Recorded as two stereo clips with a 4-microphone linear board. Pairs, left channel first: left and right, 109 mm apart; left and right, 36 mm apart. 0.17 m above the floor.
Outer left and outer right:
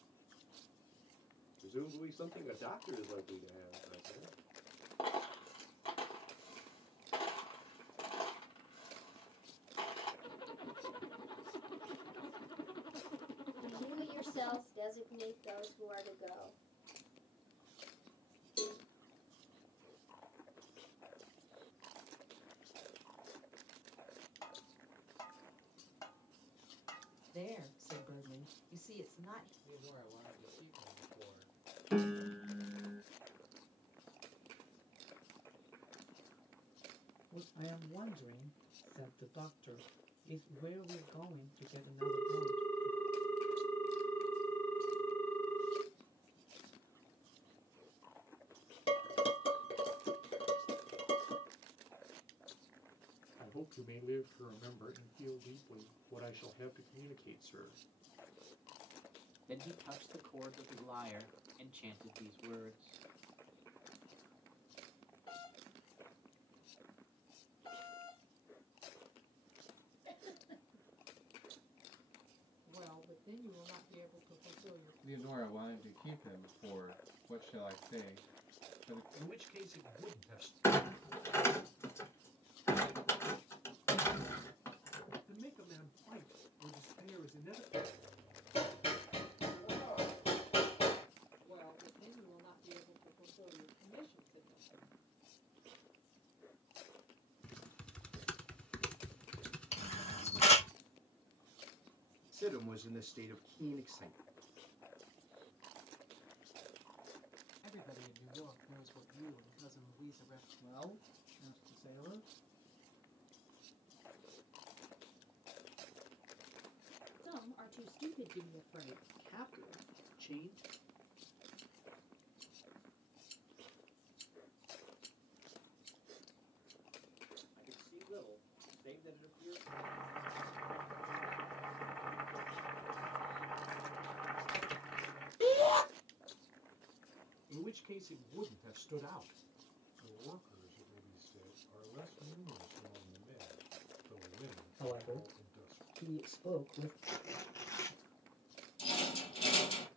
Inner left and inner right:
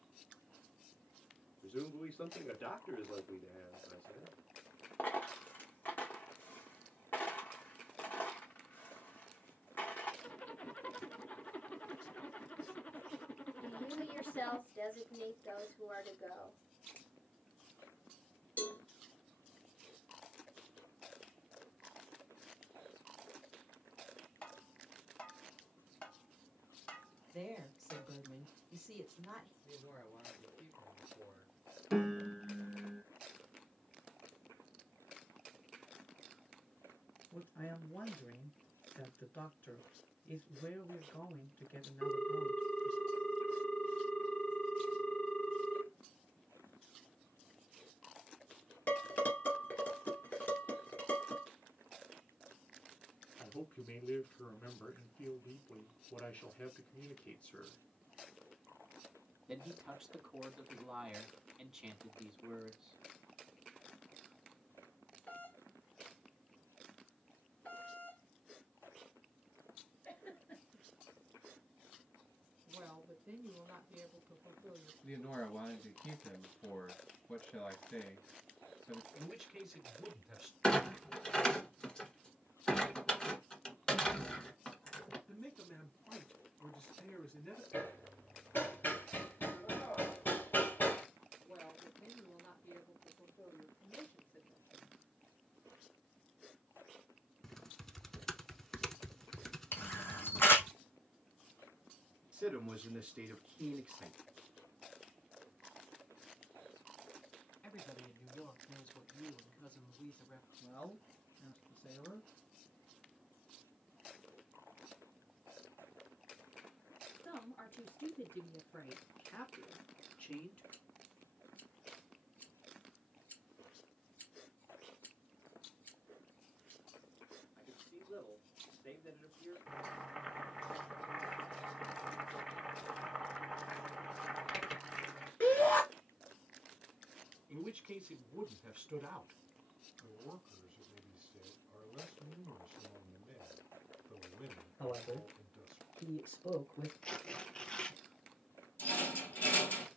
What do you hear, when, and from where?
1.6 s a man speaking: 40° left (ahead or behind), 1.8 m
5.0 s a dropped coin: 55° left (ahead or behind), 1.2 m
10.2 s a zipper: 45° left (ahead or behind), 0.5 m
13.6 s a woman speaking: 55° left (ahead or behind), 2.5 m
16.9 s a finger snap: 50° left (ahead or behind), 2.5 m
18.6 s a cowbell: 55° left (ahead or behind), 1.6 m
24.4 s tapping: 35° left (ahead or behind), 1.1 m
27.3 s a woman speaking: 5° left (ahead or behind), 1.8 m
29.6 s a man speaking: 55° left (ahead or behind), 2.5 m
31.9 s a piano: centre (ahead or behind), 0.9 m
37.3 s a man speaking: 55° left (ahead or behind), 2.5 m
42.0 s a ringtone: 15° left (ahead or behind), 0.6 m
48.9 s dishes clattering: 55° left (ahead or behind), 1.5 m
53.4 s a man speaking: 40° left (ahead or behind), 1.3 m
59.5 s a man speaking: 10° right (ahead or behind), 1.3 m
65.3 s a doorbell: 50° left (ahead or behind), 3 m
70.0 s a giggle: 45° left (ahead or behind), 2 m
72.7 s a woman speaking: 35° right (ahead or behind), 1.3 m
75.0 s a man speaking: 40° left (ahead or behind), 1.7 m
79.1 s a man speaking: 5° right (ahead or behind), 1.9 m
80.6 s a clunk: 25° left (ahead or behind), 1.4 m
85.3 s a man speaking: 25° left (ahead or behind), 1.4 m
87.7 s hammering: 70° left (ahead or behind), 3 m
91.4 s a woman speaking: 60° left (ahead or behind), 3 m
97.4 s typing on a keyboard: 10° left (ahead or behind), 0.6 m
99.7 s a camera shutter: 85° left, 1.1 m
102.3 s a man speaking: 20° right (ahead or behind), 1.9 m
107.6 s a woman speaking: 40° left (ahead or behind), 1.3 m
110.6 s a man speaking: 40° left (ahead or behind), 1.8 m
117.2 s a woman speaking: 60° left (ahead or behind), 3 m
119.2 s a man speaking: 45° left (ahead or behind), 1.6 m
120.7 s scissors: 60° left (ahead or behind), 3 m
127.5 s a man speaking: 50° left (ahead or behind), 1.9 m
129.7 s boiling: centre (ahead or behind), 1.4 m
135.4 s a shout: 60° left (ahead or behind), 3 m
137.5 s a man speaking: 35° right (ahead or behind), 1.4 m
140.0 s a man speaking: 20° right (ahead or behind), 1.2 m
144.8 s a man speaking: 55° left (ahead or behind), 2.5 m
147.0 s tearing paper: 25° left (ahead or behind), 0.5 m
148.8 s a rattle: 65° left (ahead or behind), 2 m